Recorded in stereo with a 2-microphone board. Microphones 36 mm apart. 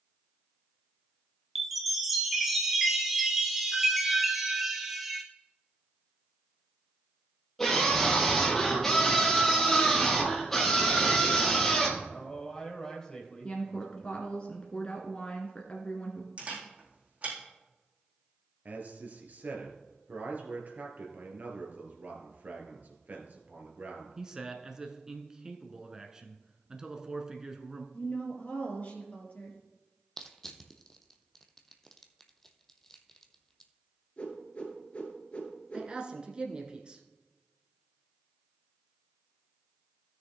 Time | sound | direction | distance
1.6 | a chime | 5° right (ahead or behind) | 1.4 m
7.6 | a scream | 5° left (ahead or behind) | 3 m
12.0 | a man speaking | 25° left (ahead or behind) | 2.5 m
13.4 | a woman speaking | 30° left (ahead or behind) | 1.5 m
16.4 | a camera shutter | 45° right (ahead or behind) | 4 m
18.6 | a man speaking | 55° right (ahead or behind) | 2 m
24.2 | a man speaking | 20° right (ahead or behind) | 1.1 m
27.9 | a woman speaking | 45° left (ahead or behind) | 3 m
30.2 | crushing | 10° left (ahead or behind) | 0.9 m
34.2 | a whoosh | 35° left (ahead or behind) | 2.5 m
35.7 | a man speaking | 30° right (ahead or behind) | 1.3 m